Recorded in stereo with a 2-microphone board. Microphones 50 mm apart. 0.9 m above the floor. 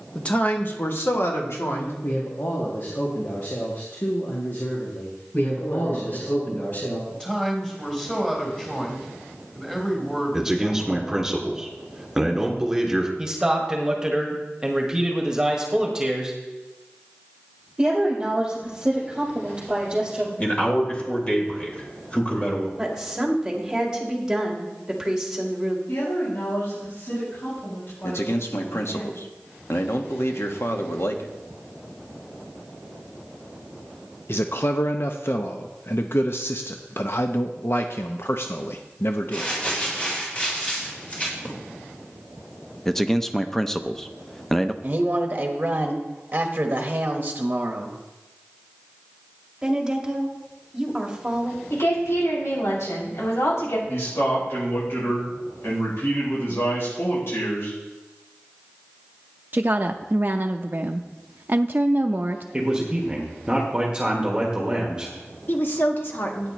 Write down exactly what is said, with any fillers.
The times were so out of joint. We have all of us opened ourselves too unreservedly. We have all of us opened ourselves. Times were so out of joint, and every word... It's against my principles, and I don't believe you're... He stopped and looked at her, and repeated with his eyes full of tears. The other acknowledged the pacific compliment by a gesture of... An hour before daybreak, Cucametto... But something had to be done, the priests in the room. The other acknowledged the pacific compliment by... It's against my principles. And I don't believe your father would like it. He's a clever enough fellow and a good assistant, but I don't like him personally. Never did. It's against my principles, and I don't... And he wanted a run after the hounds tomorrow. Benedetto, you are falling. He gave Peter and me luncheon and was altogether... He stopped and looked at her and repeated with his eyes full of tears... She got up and ran out of the room, and returned no more. It was evening, not quite time to light the lamps. He was so disheartened.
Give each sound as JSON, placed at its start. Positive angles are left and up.
{"t": 0.1, "sound": "a man speaking", "side_deg": 15, "distance_m": 1.0}
{"t": 2.0, "sound": "a man speaking", "side_deg": 60, "distance_m": 1.9}
{"t": 5.3, "sound": "a man speaking", "side_deg": 45, "distance_m": 6.5}
{"t": 7.1, "sound": "a man speaking", "side_deg": 10, "distance_m": 3.5}
{"t": 10.3, "sound": "a man speaking", "side_deg": -10, "distance_m": 2.5}
{"t": 13.2, "sound": "a man speaking", "side_deg": -15, "distance_m": 1.4}
{"t": 17.8, "sound": "a woman speaking", "side_deg": -20, "distance_m": 3.5}
{"t": 20.4, "sound": "a man speaking", "side_deg": 25, "distance_m": 3.0}
{"t": 22.8, "sound": "a woman speaking", "side_deg": -10, "distance_m": 2.5}
{"t": 25.9, "sound": "a woman speaking", "side_deg": 50, "distance_m": 6.0}
{"t": 28.0, "sound": "a man speaking", "side_deg": 65, "distance_m": 1.2}
{"t": 34.3, "sound": "a man speaking", "side_deg": 55, "distance_m": 0.6}
{"t": 39.3, "sound": "crumpling", "side_deg": 25, "distance_m": 4.0}
{"t": 42.9, "sound": "a man speaking", "side_deg": 10, "distance_m": 0.6}
{"t": 44.8, "sound": "a man speaking", "side_deg": -35, "distance_m": 1.1}
{"t": 49.6, "sound": "a woman speaking", "side_deg": -15, "distance_m": 2.0}
{"t": 51.7, "sound": "a woman speaking", "side_deg": 70, "distance_m": 6.0}
{"t": 53.9, "sound": "a man speaking", "side_deg": 60, "distance_m": 5.0}
{"t": 59.5, "sound": "a woman speaking", "side_deg": -40, "distance_m": 0.5}
{"t": 62.5, "sound": "a man speaking", "side_deg": -20, "distance_m": 1.5}
{"t": 65.5, "sound": "a woman speaking", "side_deg": 50, "distance_m": 1.8}